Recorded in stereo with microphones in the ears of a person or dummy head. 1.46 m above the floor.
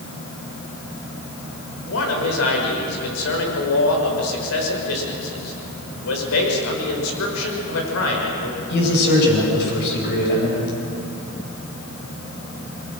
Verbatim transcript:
One of his ideas concerning the law of the successive distances was based on the inscription of a triangle. He is a surgeon of the first degree of eminence.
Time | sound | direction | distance
1.9 | a man speaking | 90° left | 6 m
8.7 | a man speaking | 60° left (ahead or behind) | 9 m